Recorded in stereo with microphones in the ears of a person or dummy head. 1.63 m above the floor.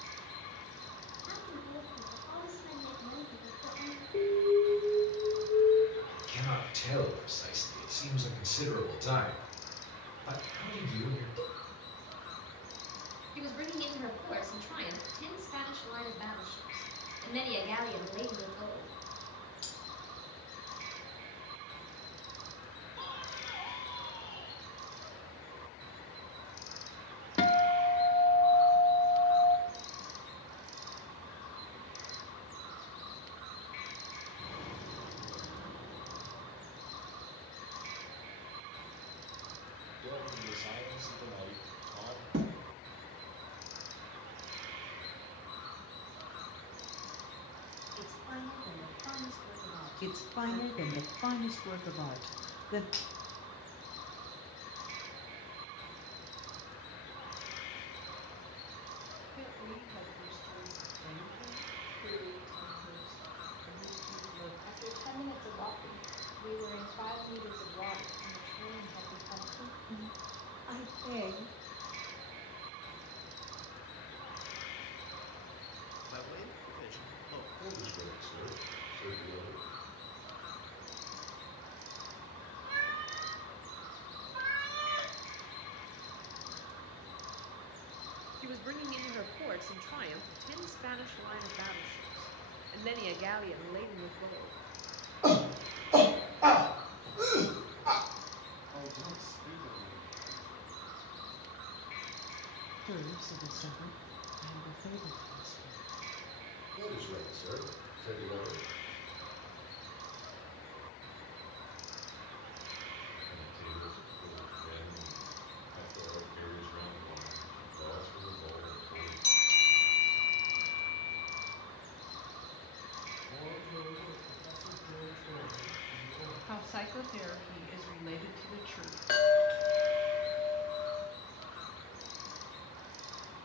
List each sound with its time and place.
1.3 s a woman speaking: 50° left (ahead or behind), 1.9 m
4.1 s an alarm: 40° left (ahead or behind), 4.5 m
6.0 s a man speaking: 40° left (ahead or behind), 4 m
11.4 s a cowbell: 40° left (ahead or behind), 4 m
13.3 s a woman speaking: 5° right (ahead or behind), 3 m
19.6 s cutlery clinking: 30° left (ahead or behind), 2.5 m
23.0 s a man speaking: 15° left (ahead or behind), 3.5 m
27.4 s a guitar: 30° left (ahead or behind), 0.7 m
34.4 s an explosion: centre (ahead or behind), 3.5 m
40.0 s a man speaking: 25° right (ahead or behind), 1.6 m
42.3 s a thud: 35° right (ahead or behind), 1.4 m
48.0 s a woman speaking: centre (ahead or behind), 3 m
50.0 s a woman speaking: 25° left (ahead or behind), 0.6 m
52.9 s breaking glass: 30° left (ahead or behind), 2.5 m
59.4 s a woman speaking: centre (ahead or behind), 1.2 m
64.7 s a woman speaking: 20° left (ahead or behind), 1.7 m
69.6 s a woman speaking: 20° right (ahead or behind), 1.6 m
76.1 s a man speaking: 70° left (ahead or behind), 1.0 m
77.6 s a man speaking: 40° left (ahead or behind), 3.5 m
82.6 s a cat meowing: 30° right (ahead or behind), 1.1 m
88.4 s a woman speaking: 50° right (ahead or behind), 0.5 m
95.2 s a shout: 15° right (ahead or behind), 1.4 m
98.7 s a man speaking: 15° right (ahead or behind), 1.2 m
102.8 s a woman speaking: 55° left (ahead or behind), 0.7 m
106.8 s a man speaking: 40° left (ahead or behind), 4 m
113.3 s a man speaking: 45° left (ahead or behind), 1.9 m
119.2 s a bell: 25° left (ahead or behind), 2.5 m
123.2 s a man speaking: 15° left (ahead or behind), 1.9 m
126.5 s a woman speaking: 5° left (ahead or behind), 1.3 m
129.1 s a chime: 30° left (ahead or behind), 0.9 m